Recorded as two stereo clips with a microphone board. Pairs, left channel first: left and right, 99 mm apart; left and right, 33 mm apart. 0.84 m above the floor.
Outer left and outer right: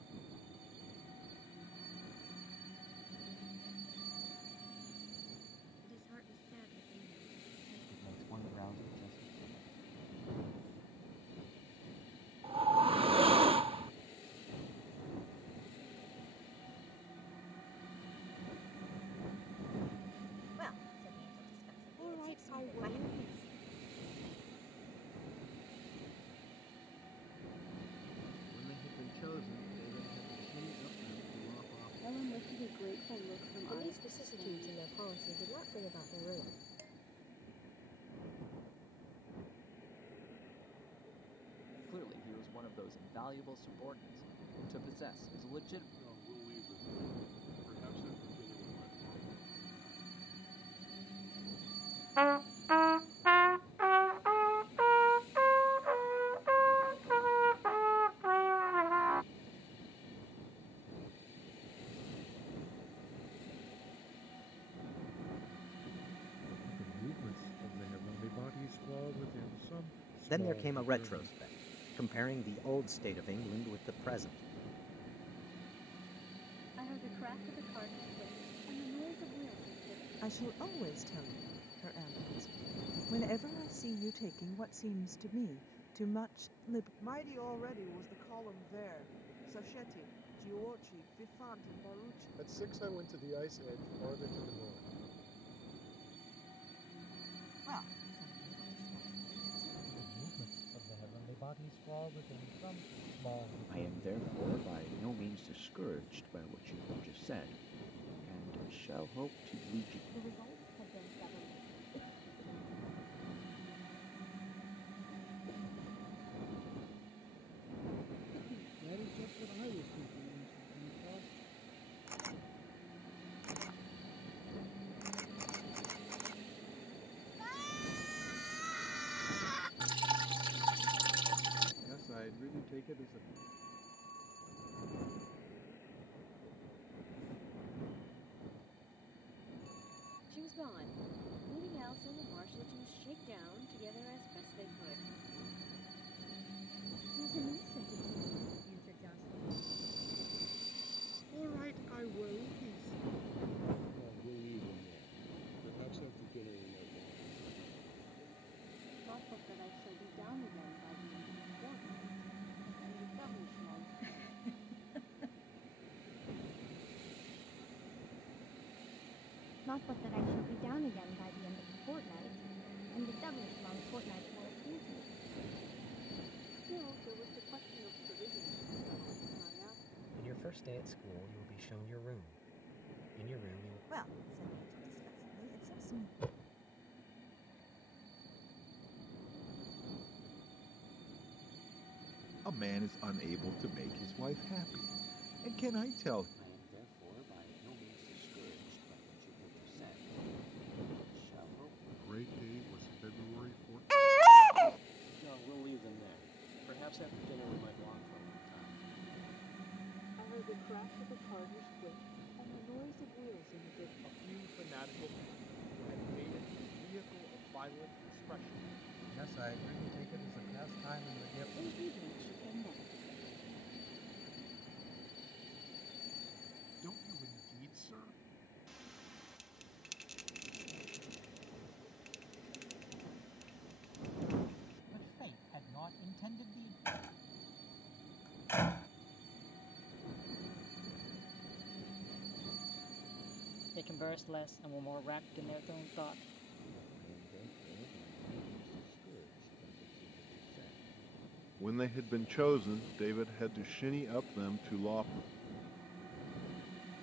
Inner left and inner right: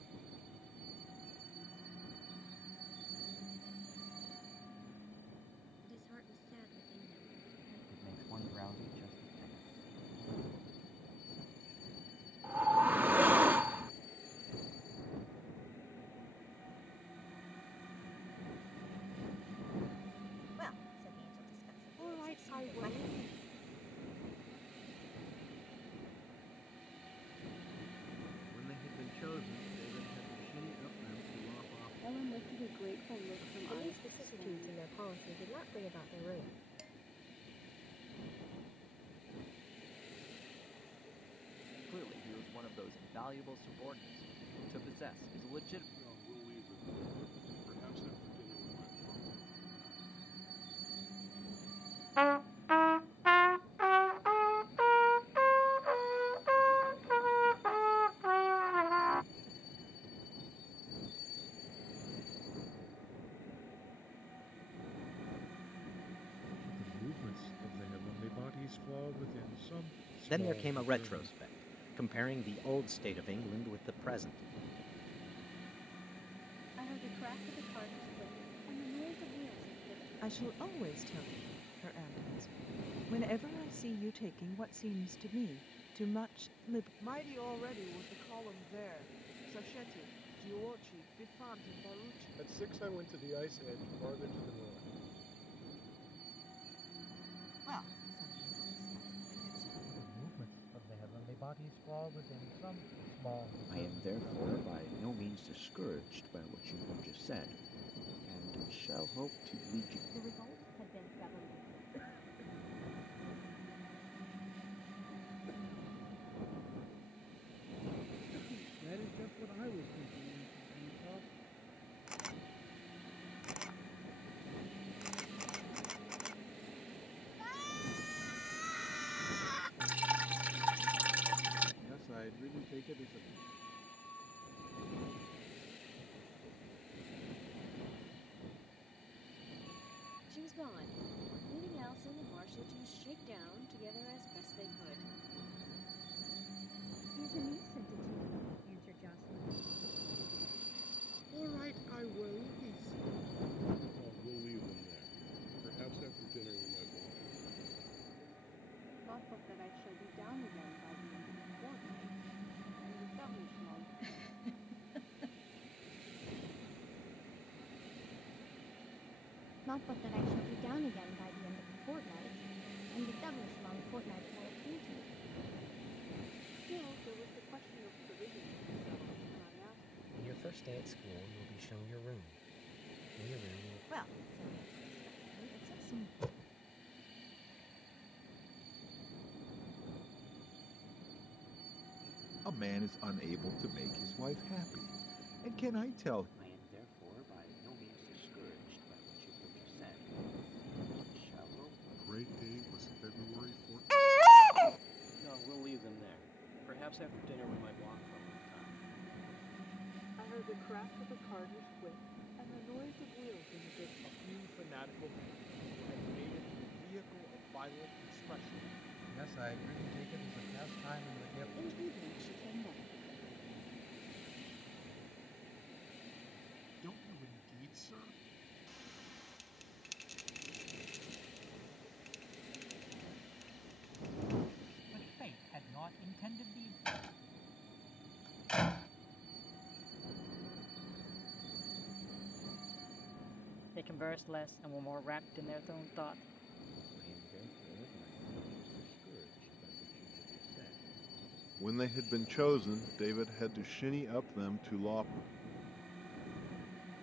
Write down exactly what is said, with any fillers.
His heart was sad within him. That's one drowsy Justice Smith. Well, said the angel disgustedly, all right, I win. When they had been chosen, David had been hanging up them to lop off. Ellen lifted a grateful look from eyes. These vicissitudes in their policy did not bring about their ruin. Clearly, he was one of those invaluable subordinates whom to possess is a legit. No, we'll leave it. Perhaps after dinner with my father. Then there came a retrospect, comparing the old state of England with the present. I heard the crack of the carter's whip and the noise of wheels in the distance. I shall always tell you, her aunt answered, whenever I see you taking what seems to me too much lib... Mighty already was the column there. Sacchetti, Giuochi, Biffant, and Barucci. At six I went to the ice edge farther to the north. Well, said the angel disgustedly, it seems the movements of the heavenly bodies fall within some small... I am therefore by no means discouraged by what you have just said, and shall hope to lead you... The result had been Savary. That is just what I was thinking, Mister Pencroft. Yes, I'd really take it as a... She was gone, leaving Alison and Marcia to shake down together as best they could. He is a niece of the king, answered Jocelyn. All right, I will, peace. Well, we'll leave them there. Perhaps after dinner we might walk. Not but that I shall be down again by the end of the fortnight. And the devilish long. Not but that I shall be down again by the end of the fortnight, and a devilish long fortnight it will appear to me. Still, there was the question of provisions to settle, and I asked him. In your first day at school, you will be shown your room. In your room, you will... Well, said the angel disgustedly, it just seemed... A man is unable to make his wife happy. And can I tell... I am therefore by no means discouraged by what you have just said. Shall hope... The great day was February fourteenth. No, we'll leave them there. Perhaps after dinner we might walk for a little time. I heard the crack of the carter's whip and the noise of wheels in the distance. A few fanatical men who had made it the vehicle of violent expression. Yes, I'd really take it as a pastime in which... In the evening she came there. Don't you indeed, sir? But fate had not intended the... They conversed less and were more wrapped in their own thoughts. I am therefore by no means discouraged by what you have just said. When they had been chosen, David had to shinny up them to lop.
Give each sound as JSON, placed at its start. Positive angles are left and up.
{"t": 5.8, "sound": "a woman speaking", "side_deg": -5}
{"t": 7.9, "sound": "a man speaking", "side_deg": 50}
{"t": 12.4, "sound": "a whoosh", "side_deg": -70}
{"t": 20.6, "sound": "a woman speaking", "side_deg": -5}
{"t": 22.0, "sound": "a woman speaking", "side_deg": 70}
{"t": 28.5, "sound": "a man speaking", "side_deg": 55}
{"t": 32.0, "sound": "a woman speaking", "side_deg": 35}
{"t": 33.7, "sound": "a woman speaking", "side_deg": 60}
{"t": 36.8, "sound": "dishes clattering", "side_deg": -25}
{"t": 41.9, "sound": "a man speaking", "side_deg": 45}
{"t": 46.0, "sound": "a man speaking", "side_deg": -15}
{"t": 52.2, "sound": "a trumpet", "side_deg": -20}
{"t": 66.7, "sound": "a man speaking", "side_deg": 25}
{"t": 70.3, "sound": "a man speaking", "side_deg": 30}
{"t": 76.8, "sound": "a woman speaking", "side_deg": -15}
{"t": 80.2, "sound": "a woman speaking", "side_deg": 35}
{"t": 87.0, "sound": "a woman speaking", "side_deg": 30}
{"t": 92.4, "sound": "a man speaking", "side_deg": -40}
{"t": 97.7, "sound": "a woman speaking", "side_deg": -25}
{"t": 99.9, "sound": "a man speaking", "side_deg": 65}
{"t": 103.7, "sound": "a man speaking", "side_deg": -5}
{"t": 110.1, "sound": "a woman speaking", "side_deg": 60}
{"t": 111.9, "sound": "a cough", "side_deg": 85}
{"t": 118.8, "sound": "a man speaking", "side_deg": -75}
{"t": 122.1, "sound": "a camera shutter", "side_deg": -25}
{"t": 127.4, "sound": "a shout", "side_deg": 0}
{"t": 129.8, "sound": "dripping", "side_deg": -60}
{"t": 131.8, "sound": "a man speaking", "side_deg": 10}
{"t": 133.3, "sound": "a phone ringing", "side_deg": 85}
{"t": 140.3, "sound": "a woman speaking", "side_deg": -15}
{"t": 147.2, "sound": "a woman speaking", "side_deg": -25}
{"t": 149.5, "sound": "a bell", "side_deg": -45}
{"t": 151.3, "sound": "a woman speaking", "side_deg": 5}
{"t": 153.9, "sound": "a man speaking", "side_deg": 80}
{"t": 159.1, "sound": "a woman speaking", "side_deg": -50}
{"t": 164.0, "sound": "a giggle", "side_deg": 25}
{"t": 169.7, "sound": "a woman speaking", "side_deg": 20}
{"t": 176.5, "sound": "a woman speaking", "side_deg": -25}
{"t": 180.2, "sound": "a man speaking", "side_deg": 10}
{"t": 183.9, "sound": "a woman speaking", "side_deg": -30}
{"t": 186.2, "sound": "a whoosh", "side_deg": 15}
{"t": 192.4, "sound": "a man speaking", "side_deg": 0}
{"t": 196.4, "sound": "a man speaking", "side_deg": -50}
{"t": 201.9, "sound": "a man speaking", "side_deg": 15}
{"t": 203.9, "sound": "a baby crying", "side_deg": 0}
{"t": 205.2, "sound": "a man speaking", "side_deg": 50}
{"t": 210.2, "sound": "a woman speaking", "side_deg": 75}
{"t": 214.0, "sound": "a man speaking", "side_deg": -15}
{"t": 219.1, "sound": "a man speaking", "side_deg": -30}
{"t": 221.6, "sound": "a woman speaking", "side_deg": 15}
{"t": 226.8, "sound": "a man speaking", "side_deg": -10}
{"t": 228.7, "sound": "a bell", "side_deg": -5}
{"t": 234.9, "sound": "a man speaking", "side_deg": 50}
{"t": 236.8, "sound": "a door slam", "side_deg": 25}
{"t": 243.8, "sound": "a man speaking", "side_deg": 70}
{"t": 247.0, "sound": "a man speaking", "side_deg": 50}
{"t": 251.6, "sound": "a man speaking", "side_deg": -10}